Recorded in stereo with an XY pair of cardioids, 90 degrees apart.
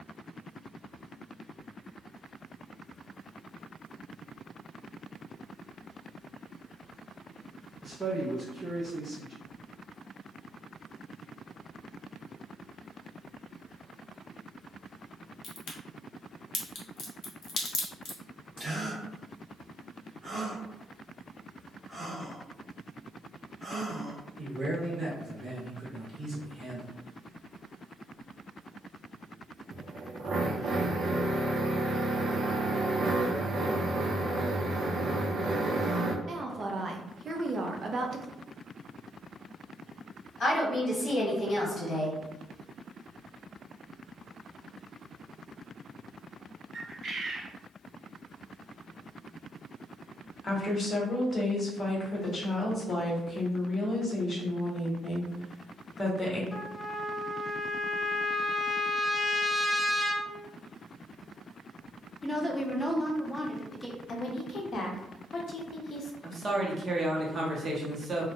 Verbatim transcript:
The study was curiously suggestive. He rarely met with a man he could not easily handle. Now, thought I, here we are, about to... I don't mean to see anything else today. After several days' fight for the child's life came the realization one evening that the You know that we were no longer wanted at the gate, and when he came back, what do you think he's... I'm sorry to carry on a conversation so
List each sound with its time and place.
7.8 s a man speaking: 25° right, 0.5 m
15.4 s a crack: 70° left, 0.6 m
18.6 s a gasp: 40° right, 1.2 m
24.4 s a man speaking: 50° right, 1.0 m
29.7 s a drill: 65° right, 0.5 m
36.2 s a woman speaking: 45° right, 0.5 m
40.4 s a woman speaking: 45° left, 1.1 m
46.7 s a bird: 55° right, 0.6 m
50.4 s a woman speaking: 35° left, 1.0 m
56.5 s a trumpet: 15° left, 0.5 m
62.2 s a woman speaking: 15° left, 0.7 m
64.1 s a woman speaking: 55° left, 0.6 m
66.2 s a man speaking: 35° right, 0.9 m